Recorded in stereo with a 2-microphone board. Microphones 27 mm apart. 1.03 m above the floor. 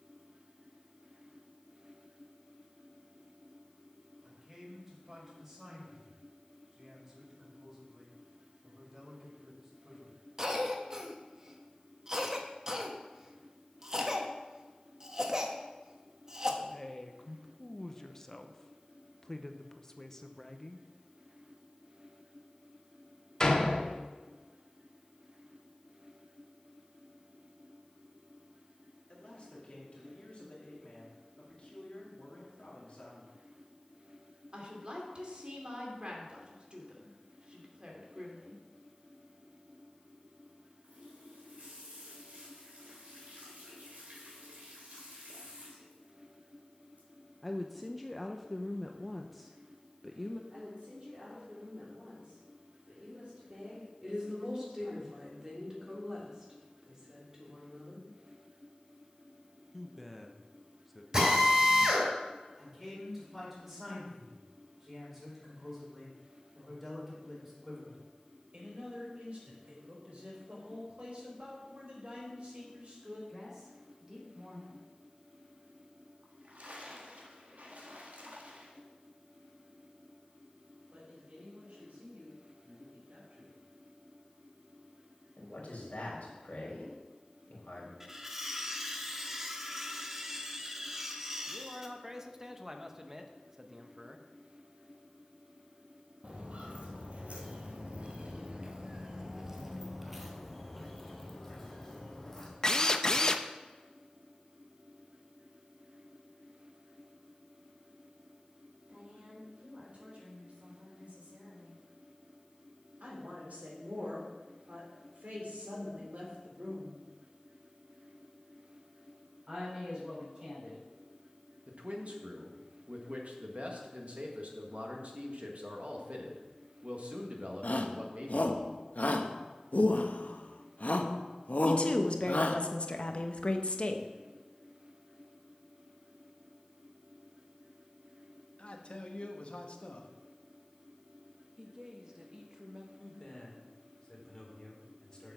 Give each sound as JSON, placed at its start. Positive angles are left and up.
{"t": 4.2, "sound": "a man speaking", "side_deg": -20, "distance_m": 5.0}
{"t": 10.4, "sound": "a cough", "side_deg": -20, "distance_m": 1.3}
{"t": 16.6, "sound": "a woman speaking", "side_deg": 15, "distance_m": 0.7}
{"t": 23.4, "sound": "a door slam", "side_deg": 30, "distance_m": 1.1}
{"t": 29.1, "sound": "a man speaking", "side_deg": 45, "distance_m": 2.5}
{"t": 34.5, "sound": "a woman speaking", "side_deg": -40, "distance_m": 2.5}
{"t": 40.8, "sound": "a running tap", "side_deg": -70, "distance_m": 3.0}
{"t": 47.4, "sound": "a woman speaking", "side_deg": 0, "distance_m": 0.6}
{"t": 50.5, "sound": "a woman speaking", "side_deg": -45, "distance_m": 3.0}
{"t": 54.0, "sound": "a woman speaking", "side_deg": -25, "distance_m": 3.5}
{"t": 59.7, "sound": "a man speaking", "side_deg": -5, "distance_m": 0.8}
{"t": 61.1, "sound": "a drill", "side_deg": -25, "distance_m": 4.0}
{"t": 62.6, "sound": "a man speaking", "side_deg": -5, "distance_m": 4.5}
{"t": 68.5, "sound": "a man speaking", "side_deg": -55, "distance_m": 4.0}
{"t": 73.3, "sound": "a woman speaking", "side_deg": -20, "distance_m": 4.0}
{"t": 76.2, "sound": "a splash", "side_deg": -75, "distance_m": 1.6}
{"t": 80.9, "sound": "a woman speaking", "side_deg": -55, "distance_m": 3.5}
{"t": 85.4, "sound": "a man speaking", "side_deg": 55, "distance_m": 3.5}
{"t": 88.0, "sound": "cutlery clinking", "side_deg": -15, "distance_m": 1.0}
{"t": 91.5, "sound": "a man speaking", "side_deg": -20, "distance_m": 1.0}
{"t": 96.2, "sound": "footsteps", "side_deg": -50, "distance_m": 2.0}
{"t": 102.6, "sound": "a drill", "side_deg": 25, "distance_m": 0.5}
{"t": 108.9, "sound": "a woman speaking", "side_deg": -55, "distance_m": 4.0}
{"t": 113.0, "sound": "a woman speaking", "side_deg": -80, "distance_m": 3.5}
{"t": 119.5, "sound": "a woman speaking", "side_deg": -45, "distance_m": 3.5}
{"t": 121.7, "sound": "a man speaking", "side_deg": -60, "distance_m": 1.6}
{"t": 127.6, "sound": "a shout", "side_deg": 75, "distance_m": 1.0}
{"t": 131.7, "sound": "a woman speaking", "side_deg": 45, "distance_m": 1.0}
{"t": 138.6, "sound": "a man speaking", "side_deg": 45, "distance_m": 1.2}
{"t": 141.6, "sound": "a woman speaking", "side_deg": -30, "distance_m": 1.4}
{"t": 143.0, "sound": "a man speaking", "side_deg": 30, "distance_m": 3.0}